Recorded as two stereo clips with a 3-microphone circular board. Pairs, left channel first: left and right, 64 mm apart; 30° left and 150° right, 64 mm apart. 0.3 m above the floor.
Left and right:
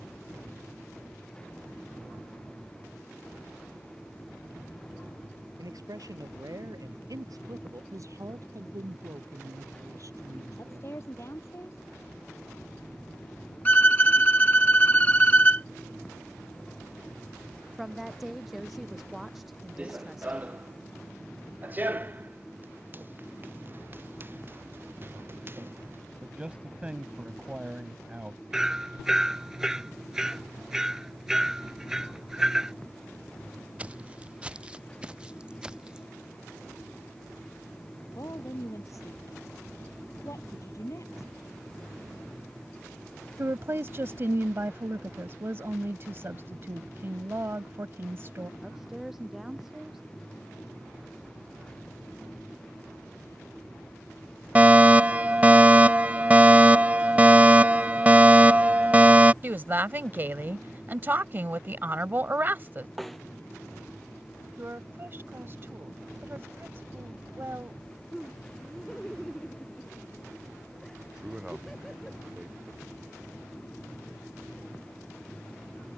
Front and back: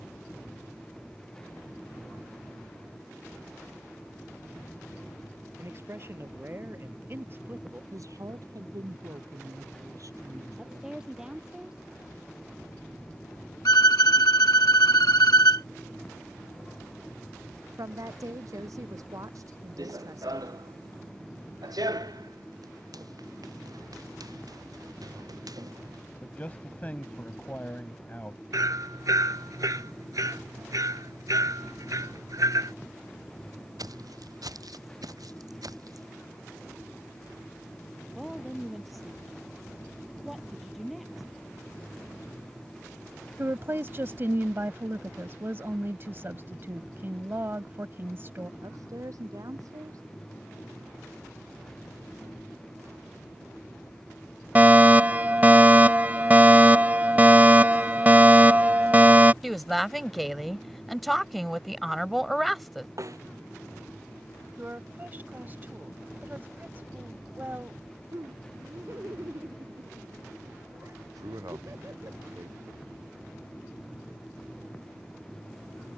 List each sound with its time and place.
5.6 s a man speaking: 105° right; by 7.8 s 95° right
7.9 s a woman speaking: 120° right
10.6 s a woman speaking: 130° left
13.7 s a violin: 30° left
17.8 s a woman speaking: straight behind
19.8 s running footsteps: 160° right; by 26.0 s 145° right
26.2 s a man speaking: 25° right
28.5 s hammering: 170° right
33.8 s footsteps: 160° right; by 36.1 s 170° right
38.1 s a woman speaking: 120° left
43.4 s a woman speaking: 115° right
48.6 s a woman speaking: 175° right
54.5 s a fire alarm: 125° right
59.4 s a woman speaking: 60° right
63.0 s a snare drum: 175° left
64.6 s a woman speaking: 110° right
68.1 s laughter: 175° left
71.2 s a man speaking: 170° right